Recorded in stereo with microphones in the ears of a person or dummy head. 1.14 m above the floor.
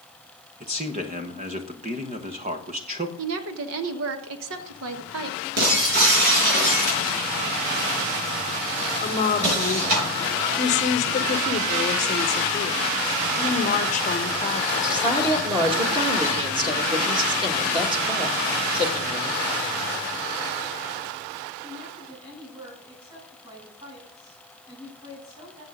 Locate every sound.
0.6 s a man speaking: 25° right (ahead or behind), 1.2 m
3.2 s a woman speaking: 75° right (ahead or behind), 1.1 m
5.6 s breaking glass: 80° right, 6 m
9.0 s a woman speaking: 35° left (ahead or behind), 1.1 m
14.8 s a woman speaking: 20° right (ahead or behind), 1.8 m
21.6 s a woman speaking: 20° right (ahead or behind), 9 m